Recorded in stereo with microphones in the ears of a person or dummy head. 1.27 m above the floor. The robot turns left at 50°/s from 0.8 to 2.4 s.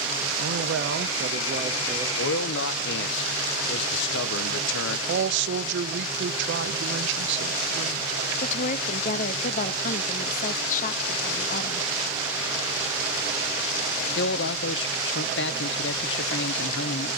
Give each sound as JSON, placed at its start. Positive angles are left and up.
{"t": 0.4, "sound": "a man speaking", "azimuth_deg": -95, "distance_m": 1.5}
{"t": 2.2, "sound": "a man speaking", "side_deg": 75, "distance_m": 0.5}
{"t": 5.1, "sound": "a man speaking", "side_deg": -70, "distance_m": 1.1}
{"t": 8.4, "sound": "a woman speaking", "side_deg": 45, "distance_m": 1.2}
{"t": 14.2, "sound": "a man speaking", "side_deg": 50, "distance_m": 0.6}